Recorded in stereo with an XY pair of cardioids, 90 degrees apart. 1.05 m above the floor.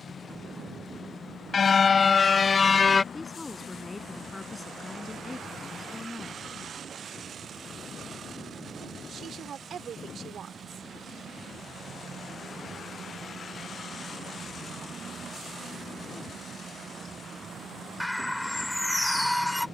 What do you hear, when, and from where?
1.5 s a car horn: 50° left; by 3.0 s 40° left
3.1 s a woman speaking: 25° left
9.1 s a woman speaking: 60° right
18.0 s a bird: 10° left